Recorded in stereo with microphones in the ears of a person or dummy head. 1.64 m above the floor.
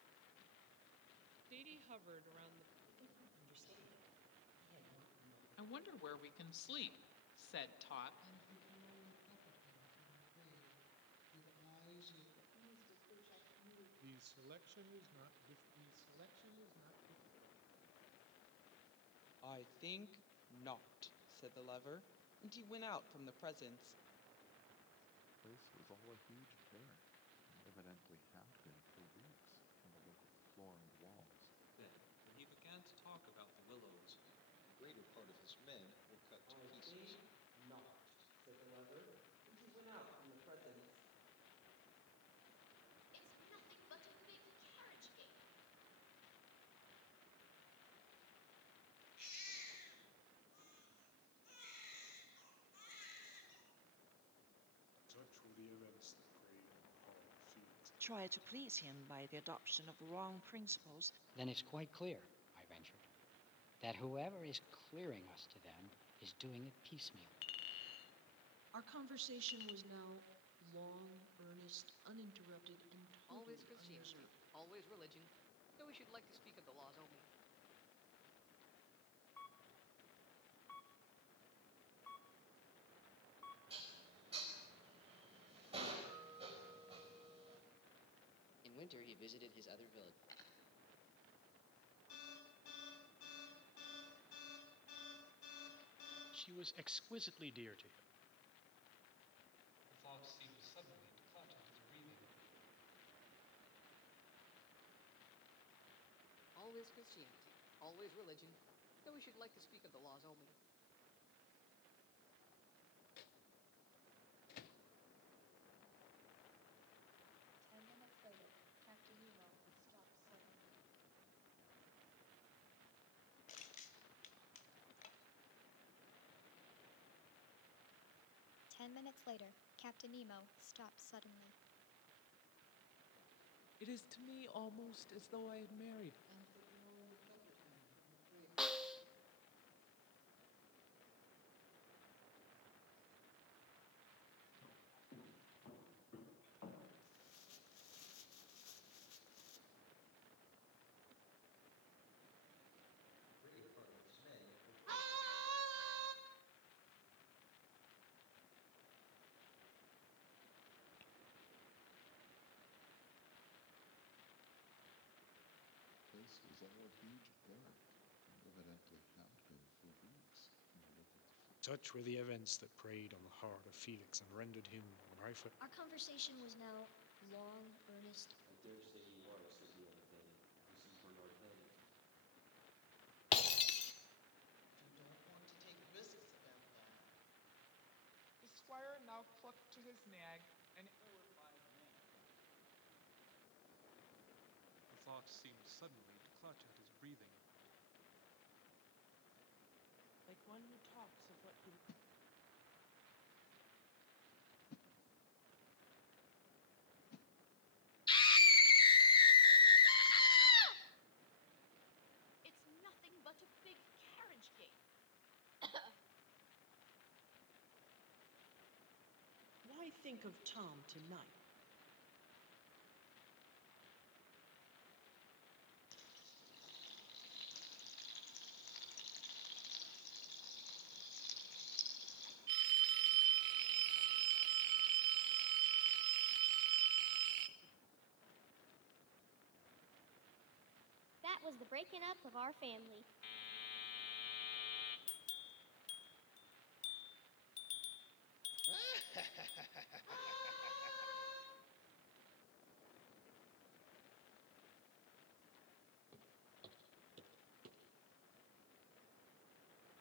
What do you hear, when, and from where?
1.5 s a woman speaking: 35° right (ahead or behind), 1.2 m
2.9 s a woman speaking: 35° right (ahead or behind), 9 m
5.6 s a woman speaking: 60° left (ahead or behind), 1.9 m
8.2 s a woman speaking: 45° left (ahead or behind), 9.5 m
12.3 s a woman speaking: 40° left (ahead or behind), 4.5 m
14.0 s a man speaking: 50° right (ahead or behind), 1.0 m
15.7 s a man speaking: 60° right (ahead or behind), 1.9 m
19.4 s a woman speaking: 20° left (ahead or behind), 1.1 m
25.4 s a man speaking: 15° left (ahead or behind), 0.9 m
31.8 s a man speaking: 85° left, 2.5 m
34.7 s a man speaking: 25° left (ahead or behind), 2 m
36.5 s a woman speaking: 25° right (ahead or behind), 6.5 m
43.1 s a woman speaking: 75° left (ahead or behind), 6.5 m
49.2 s a baby crying: 50° left (ahead or behind), 8 m
55.1 s a man speaking: 80° left, 3 m
58.0 s a woman speaking: 15° right (ahead or behind), 0.6 m
61.4 s a man speaking: centre (ahead or behind), 0.9 m
67.4 s a clink: 25° left (ahead or behind), 0.5 m
68.7 s a woman speaking: 70° right (ahead or behind), 1.9 m
73.3 s a man speaking: centre (ahead or behind), 1.1 m
79.4 s a camera shutter: 15° left (ahead or behind), 1.3 m
83.7 s dishes clattering: 25° right (ahead or behind), 5 m
88.6 s a man speaking: 25° left (ahead or behind), 1.9 m
90.2 s cutlery clinking: 20° left (ahead or behind), 5.5 m
92.1 s an alarm: 75° left (ahead or behind), 8.5 m
96.3 s a man speaking: centre (ahead or behind), 0.6 m
99.9 s a man speaking: 30° left (ahead or behind), 9.5 m
106.5 s a man speaking: 20° left (ahead or behind), 1.3 m
113.2 s a microwave: 40° left (ahead or behind), 0.5 m
117.6 s a woman speaking: 15° right (ahead or behind), 4.5 m
123.5 s crushing: 40° left (ahead or behind), 1.1 m
128.7 s a woman speaking: 75° left (ahead or behind), 0.7 m
133.8 s a woman speaking: 45° left (ahead or behind), 0.7 m
136.3 s a woman speaking: 40° right (ahead or behind), 5 m
138.6 s a snare drum: 5° right (ahead or behind), 0.9 m
144.6 s footsteps: 40° left (ahead or behind), 6.5 m; by 146.9 s 50° left (ahead or behind), 7.5 m
147.0 s tearing paper: 75° left (ahead or behind), 3 m
153.3 s a man speaking: 85° left, 8 m
154.9 s a scream: 85° right, 2 m
161.0 s tapping: 10° left (ahead or behind), 1.0 m
166.1 s a man speaking: 55° left (ahead or behind), 2.5 m
171.6 s a man speaking: 70° left (ahead or behind), 0.6 m
175.6 s a woman speaking: 70° left (ahead or behind), 1.8 m
178.4 s a man speaking: 25° right (ahead or behind), 4.5 m
183.3 s breaking glass: 30° left (ahead or behind), 2.5 m
184.7 s a woman speaking: 70° left (ahead or behind), 6.5 m
188.4 s a woman speaking: centre (ahead or behind), 2.0 m
191.0 s a man speaking: 10° left (ahead or behind), 4 m
194.9 s a man speaking: 65° right (ahead or behind), 1.1 m
200.3 s a woman speaking: 30° left (ahead or behind), 1.5 m
201.9 s a whoosh: 50° left (ahead or behind), 0.7 m
208.1 s a scream: 30° left (ahead or behind), 1.4 m
212.4 s a woman speaking: 30° left (ahead or behind), 1.0 m
215.6 s a cough: 25° right (ahead or behind), 0.7 m
219.6 s a woman speaking: 40° right (ahead or behind), 1.6 m
225.9 s frying: 55° left (ahead or behind), 7 m
232.5 s a phone ringing: 20° right (ahead or behind), 0.5 m
241.2 s a woman speaking: 30° right (ahead or behind), 0.7 m
243.2 s a buzzer: 40° left (ahead or behind), 1.2 m
245.1 s a bell: 35° left (ahead or behind), 0.8 m
248.7 s laughter: 15° left (ahead or behind), 1.1 m
250.1 s a scream: 35° left (ahead or behind), 6 m
256.1 s footsteps: 5° right (ahead or behind), 3 m; by 257.8 s 45° right (ahead or behind), 2.5 m